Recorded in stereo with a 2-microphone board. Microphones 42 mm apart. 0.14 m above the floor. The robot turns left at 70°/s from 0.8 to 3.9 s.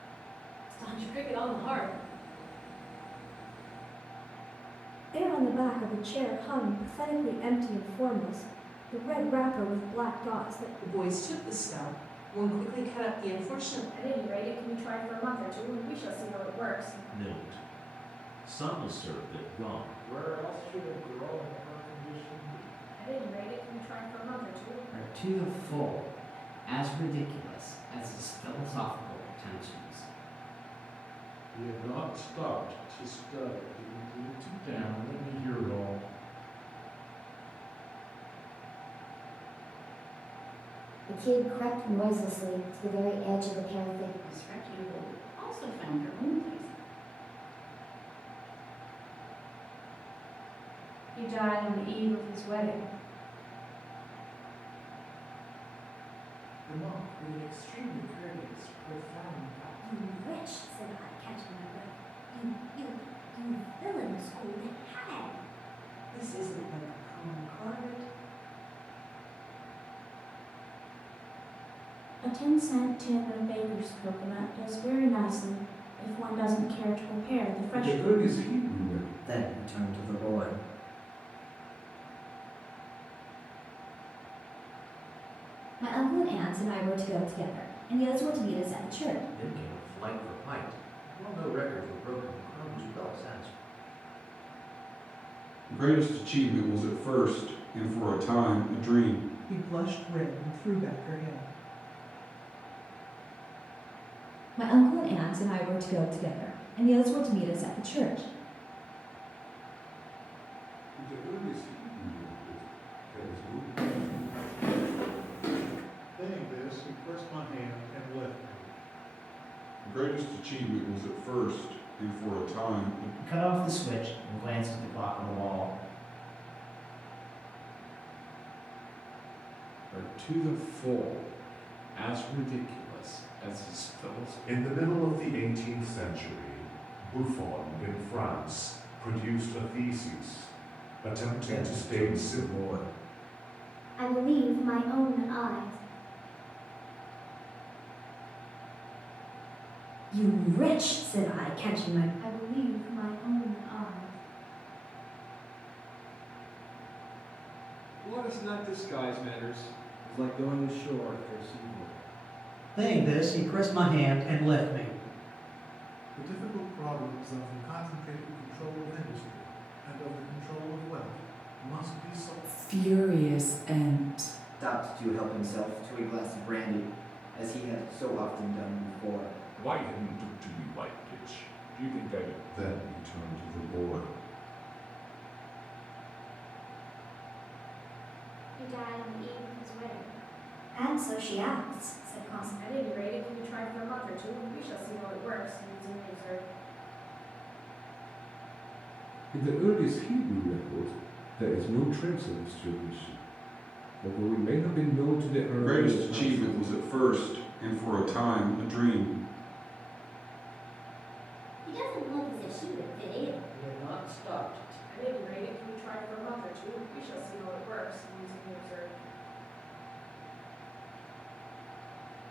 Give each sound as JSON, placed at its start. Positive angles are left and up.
{"t": 0.7, "sound": "a woman speaking", "azimuth_deg": -125, "distance_m": 1.6}
{"t": 5.1, "sound": "a woman speaking", "side_deg": 5, "distance_m": 1.1}
{"t": 10.8, "sound": "a woman speaking", "side_deg": 10, "distance_m": 1.5}
{"t": 13.9, "sound": "a woman speaking", "side_deg": 0, "distance_m": 1.8}
{"t": 17.1, "sound": "a man speaking", "side_deg": -40, "distance_m": 1.7}
{"t": 20.0, "sound": "a man speaking", "side_deg": -35, "distance_m": 1.2}
{"t": 23.0, "sound": "a woman speaking", "side_deg": 45, "distance_m": 1.5}
{"t": 24.9, "sound": "a man speaking", "side_deg": 15, "distance_m": 1.3}
{"t": 31.5, "sound": "a man speaking", "side_deg": 10, "distance_m": 1.4}
{"t": 34.4, "sound": "a man speaking", "side_deg": -40, "distance_m": 1.9}
{"t": 41.1, "sound": "a woman speaking", "side_deg": 30, "distance_m": 1.4}
{"t": 44.2, "sound": "a woman speaking", "side_deg": 20, "distance_m": 1.2}
{"t": 51.1, "sound": "a woman speaking", "side_deg": 25, "distance_m": 1.8}
{"t": 56.7, "sound": "a woman speaking", "side_deg": 35, "distance_m": 1.3}
{"t": 59.8, "sound": "a woman speaking", "side_deg": -35, "distance_m": 1.4}
{"t": 66.1, "sound": "a woman speaking", "side_deg": -25, "distance_m": 1.2}
{"t": 72.2, "sound": "a woman speaking", "side_deg": -15, "distance_m": 1.1}
{"t": 77.7, "sound": "a man speaking", "side_deg": -40, "distance_m": 1.9}
{"t": 79.2, "sound": "a man speaking", "side_deg": -40, "distance_m": 1.4}
{"t": 85.8, "sound": "a woman speaking", "side_deg": -25, "distance_m": 1.8}
{"t": 89.3, "sound": "a man speaking", "side_deg": -30, "distance_m": 1.3}
{"t": 95.7, "sound": "a man speaking", "side_deg": 5, "distance_m": 1.4}
{"t": 99.5, "sound": "a woman speaking", "side_deg": 10, "distance_m": 1.5}
{"t": 104.6, "sound": "a woman speaking", "side_deg": 15, "distance_m": 1.1}
{"t": 111.0, "sound": "a man speaking", "side_deg": -20, "distance_m": 1.3}
{"t": 113.8, "sound": "footsteps", "side_deg": 5, "distance_m": 0.6}
{"t": 116.2, "sound": "a man speaking", "side_deg": -30, "distance_m": 1.8}
{"t": 119.8, "sound": "a man speaking", "side_deg": -30, "distance_m": 1.9}
{"t": 123.2, "sound": "a man speaking", "side_deg": -5, "distance_m": 1.8}
{"t": 129.9, "sound": "a man speaking", "side_deg": -5, "distance_m": 1.1}
{"t": 134.5, "sound": "a man speaking", "side_deg": 15, "distance_m": 1.9}
{"t": 141.4, "sound": "a man speaking", "side_deg": -35, "distance_m": 1.3}
{"t": 144.0, "sound": "a woman speaking", "side_deg": 25, "distance_m": 1.4}
{"t": 150.1, "sound": "a woman speaking", "side_deg": -25, "distance_m": 1.5}
{"t": 152.2, "sound": "a woman speaking", "side_deg": -30, "distance_m": 1.4}
{"t": 158.0, "sound": "a man speaking", "side_deg": 30, "distance_m": 1.7}
{"t": 160.1, "sound": "a man speaking", "side_deg": 10, "distance_m": 1.6}
{"t": 162.8, "sound": "a man speaking", "side_deg": -20, "distance_m": 1.3}
{"t": 166.2, "sound": "a man speaking", "side_deg": -35, "distance_m": 1.4}
{"t": 172.4, "sound": "a woman speaking", "side_deg": -10, "distance_m": 1.1}
{"t": 174.6, "sound": "a man speaking", "side_deg": -25, "distance_m": 1.8}
{"t": 179.6, "sound": "a man speaking", "side_deg": 10, "distance_m": 1.1}
{"t": 182.5, "sound": "a man speaking", "side_deg": -35, "distance_m": 1.2}
{"t": 188.6, "sound": "a woman speaking", "side_deg": -15, "distance_m": 1.2}
{"t": 190.7, "sound": "a woman speaking", "side_deg": -5, "distance_m": 1.9}
{"t": 192.6, "sound": "a woman speaking", "side_deg": 30, "distance_m": 1.8}
{"t": 199.3, "sound": "a man speaking", "side_deg": 35, "distance_m": 1.8}
{"t": 205.6, "sound": "a man speaking", "side_deg": -25, "distance_m": 1.3}
{"t": 211.7, "sound": "a woman speaking", "side_deg": -10, "distance_m": 1.4}
{"t": 213.5, "sound": "a man speaking", "side_deg": -40, "distance_m": 1.6}
{"t": 214.9, "sound": "a woman speaking", "side_deg": 15, "distance_m": 1.9}